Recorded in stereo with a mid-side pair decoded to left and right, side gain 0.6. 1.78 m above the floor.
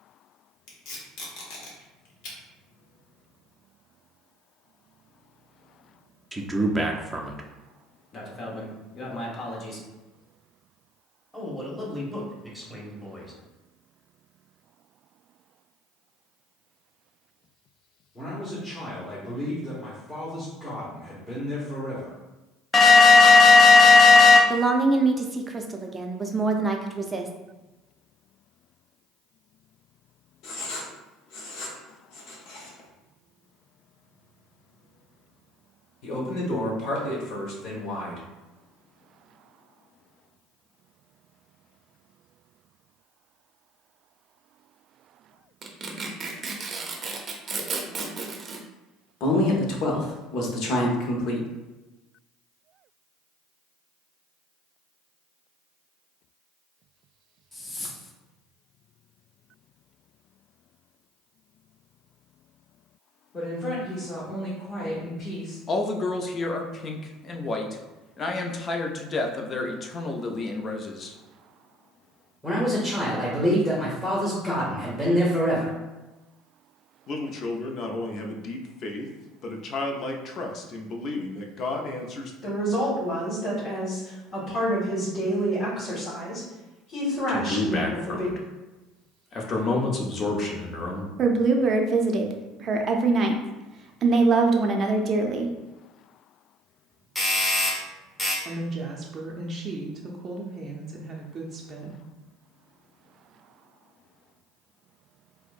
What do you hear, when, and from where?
0.7 s tape being pulled: 70° left, 1.0 m
6.3 s a man speaking: 10° right, 0.6 m
8.1 s a man speaking: 45° left, 1.0 m
11.3 s a man speaking: 10° left, 1.2 m
18.1 s a man speaking: 15° left, 1.1 m
22.7 s an alarm: 20° left, 0.6 m
24.5 s a woman speaking: 20° right, 0.5 m
30.4 s writing: 65° left, 0.9 m
36.0 s a man speaking: 60° left, 1.4 m
45.6 s tearing paper: 35° right, 0.6 m
49.2 s a man speaking: 60° left, 0.9 m
57.5 s a whoosh: 20° left, 0.6 m
63.3 s a woman speaking: 30° left, 1.3 m
65.7 s a man speaking: 35° left, 0.6 m
72.4 s a man speaking: 10° left, 1.0 m
77.1 s a man speaking: 50° left, 0.6 m
82.4 s a woman speaking: 60° left, 2.0 m
87.3 s a man speaking: 40° left, 0.8 m
91.2 s a woman speaking: 45° right, 0.6 m
97.2 s a doorbell: 15° left, 1.1 m
98.5 s a woman speaking: 35° right, 0.5 m